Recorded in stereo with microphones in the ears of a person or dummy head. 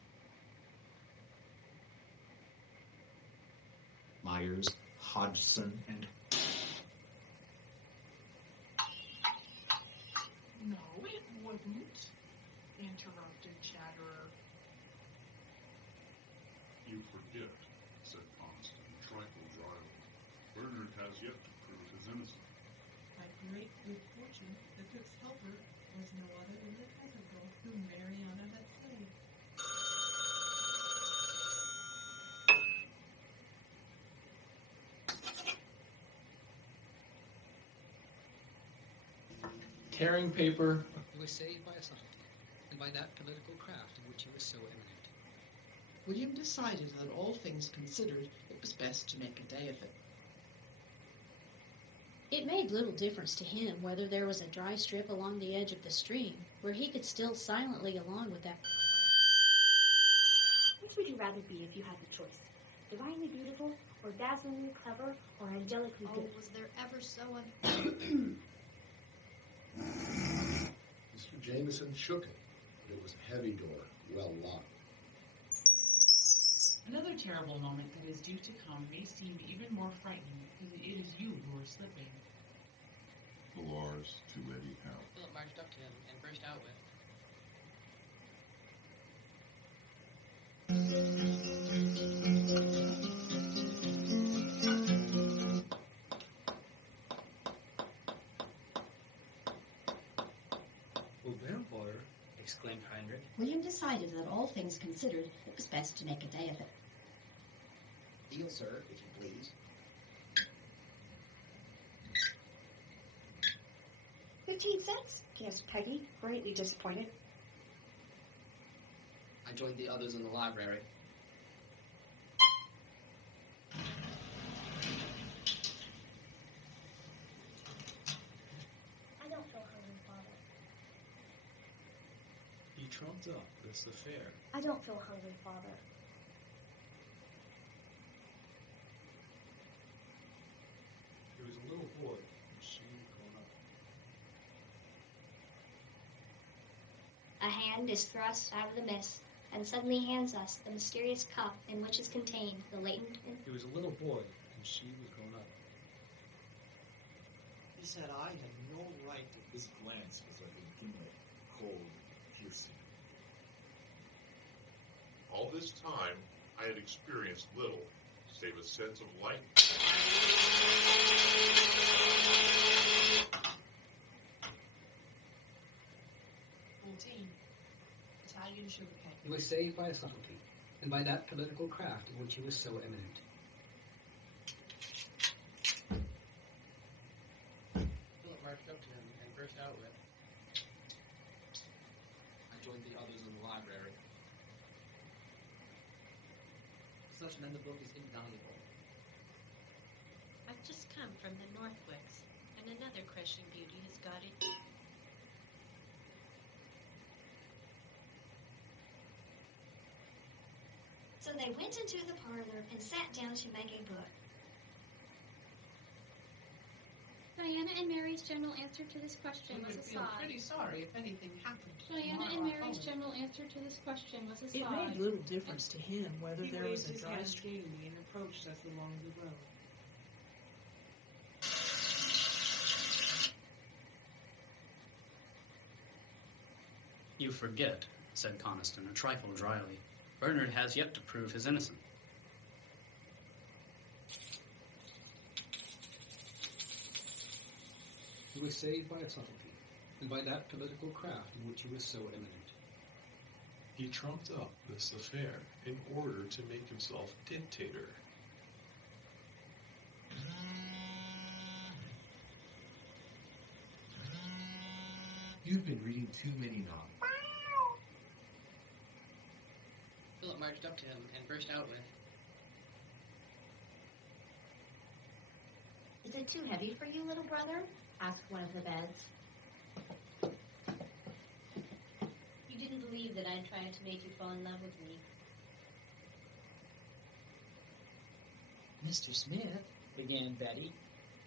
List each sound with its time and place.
4.2 s a man speaking: 30° left (ahead or behind), 0.6 m; by 6.1 s 5° left (ahead or behind), 1.2 m
6.3 s a pop: 35° left (ahead or behind), 0.7 m
8.8 s dripping: 15° right (ahead or behind), 1.1 m
10.5 s a woman speaking: 10° left (ahead or behind), 1.3 m
16.9 s a man speaking: 45° right (ahead or behind), 0.7 m
23.2 s a woman speaking: 60° right (ahead or behind), 1.3 m
29.6 s a phone ringing: centre (ahead or behind), 1.0 m
32.5 s a piano: 65° right (ahead or behind), 0.6 m
35.1 s writing: 35° right (ahead or behind), 1.0 m
39.3 s tearing paper: 40° left (ahead or behind), 0.7 m
41.1 s a man speaking: 65° left (ahead or behind), 0.5 m
46.1 s a woman speaking: 60° left (ahead or behind), 0.7 m
52.3 s a woman speaking: 25° left (ahead or behind), 0.6 m
58.6 s a violin: 25° right (ahead or behind), 0.8 m
60.8 s a woman speaking: 15° right (ahead or behind), 0.9 m
66.0 s a woman speaking: 80° left, 0.6 m
67.6 s a cough: 15° left (ahead or behind), 1.6 m
71.1 s a man speaking: 55° left (ahead or behind), 0.9 m
75.5 s a chime: 65° left (ahead or behind), 1.1 m
76.8 s a woman speaking: 50° right (ahead or behind), 1.2 m
83.5 s a man speaking: 65° left (ahead or behind), 1.4 m
85.2 s a man speaking: centre (ahead or behind), 0.8 m
90.7 s a guitar: 40° right (ahead or behind), 1.0 m
95.7 s tapping: 60° right (ahead or behind), 0.6 m
101.2 s a man speaking: 50° left (ahead or behind), 0.7 m
103.4 s a woman speaking: 65° left (ahead or behind), 1.4 m
108.3 s a man speaking: 40° left (ahead or behind), 1.0 m
109.6 s a squeak: 20° left (ahead or behind), 1.5 m
114.5 s a woman speaking: 20° right (ahead or behind), 0.6 m
119.5 s a man speaking: 40° left (ahead or behind), 1.0 m
122.4 s a violin: 15° right (ahead or behind), 0.9 m
123.7 s a sliding door: 40° left (ahead or behind), 0.6 m
129.2 s a woman speaking: 10° right (ahead or behind), 1.0 m
132.8 s a man speaking: 60° right (ahead or behind), 0.6 m
134.5 s a woman speaking: 15° left (ahead or behind), 0.6 m
141.4 s a man speaking: 65° left (ahead or behind), 1.2 m
147.4 s a woman speaking: 50° left (ahead or behind), 0.9 m
153.5 s a man speaking: 60° left (ahead or behind), 0.5 m
157.8 s a man speaking: 40° right (ahead or behind), 0.9 m
159.5 s a man speaking: 15° right (ahead or behind), 1.0 m
165.3 s a man speaking: 55° right (ahead or behind), 0.9 m
169.6 s a blender: 45° left (ahead or behind), 1.4 m
173.3 s a cupboard door: 40° right (ahead or behind), 0.8 m
176.8 s a woman speaking: 85° left, 1.2 m
179.2 s a man speaking: 10° left (ahead or behind), 1.3 m
184.5 s a camera shutter: 35° right (ahead or behind), 0.5 m
185.9 s a thud: 60° right (ahead or behind), 0.9 m
188.2 s a man speaking: 55° right (ahead or behind), 1.3 m
190.5 s a splash: 5° left (ahead or behind), 1.3 m
192.5 s a man speaking: 75° left (ahead or behind), 1.1 m
197.1 s a man speaking: 45° right (ahead or behind), 0.6 m
200.5 s a woman speaking: 70° left (ahead or behind), 0.7 m
204.4 s a cowbell: 40° right (ahead or behind), 0.7 m
211.2 s a woman speaking: 5° left (ahead or behind), 1.4 m
217.4 s a woman speaking: 50° right (ahead or behind), 0.5 m
219.5 s a woman speaking: 85° left, 1.2 m
221.9 s a woman speaking: 25° right (ahead or behind), 0.5 m
224.5 s a woman speaking: 15° left (ahead or behind), 0.6 m
226.4 s a woman speaking: 35° right (ahead or behind), 0.6 m
231.4 s a running tap: 80° left, 1.2 m
237.2 s a man speaking: 80° left, 0.6 m
244.1 s a dropped coin: 25° right (ahead or behind), 0.5 m
248.3 s a man speaking: 25° right (ahead or behind), 0.6 m
253.8 s a man speaking: centre (ahead or behind), 1.4 m
260.1 s a phone buzzing: 30° right (ahead or behind), 0.7 m
265.4 s a man speaking: 60° right (ahead or behind), 1.3 m
267.0 s a cat meowing: 15° right (ahead or behind), 1.1 m
270.2 s a man speaking: 50° right (ahead or behind), 0.8 m
276.0 s a woman speaking: 10° left (ahead or behind), 1.3 m
279.8 s running footsteps: 15° left (ahead or behind), 1.1 m; by 282.1 s 40° right (ahead or behind), 1.5 m
282.5 s a woman speaking: 30° right (ahead or behind), 0.9 m
288.8 s a man speaking: 20° right (ahead or behind), 0.6 m